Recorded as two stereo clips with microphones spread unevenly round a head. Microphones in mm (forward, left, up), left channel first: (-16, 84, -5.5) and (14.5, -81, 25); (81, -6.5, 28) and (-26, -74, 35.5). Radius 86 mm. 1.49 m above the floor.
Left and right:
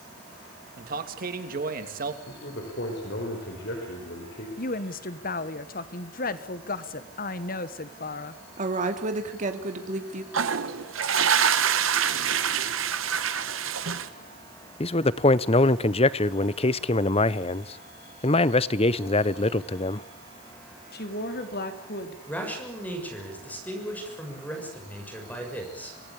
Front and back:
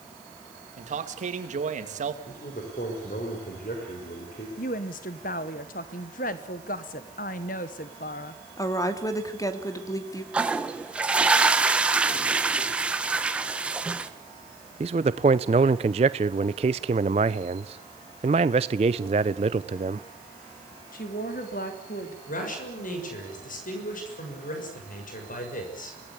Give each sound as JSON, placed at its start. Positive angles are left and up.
{"t": 0.8, "sound": "a man speaking", "azimuth_deg": -120, "distance_m": 3.0}
{"t": 2.3, "sound": "a man speaking", "azimuth_deg": 75, "distance_m": 5.0}
{"t": 4.6, "sound": "a woman speaking", "azimuth_deg": 60, "distance_m": 1.2}
{"t": 8.6, "sound": "a woman speaking", "azimuth_deg": -30, "distance_m": 3.0}
{"t": 10.3, "sound": "a toilet flushing", "azimuth_deg": -65, "distance_m": 1.8}
{"t": 14.8, "sound": "a man speaking", "azimuth_deg": 160, "distance_m": 0.7}
{"t": 20.9, "sound": "a woman speaking", "azimuth_deg": 65, "distance_m": 3.0}
{"t": 22.3, "sound": "a man speaking", "azimuth_deg": 20, "distance_m": 6.5}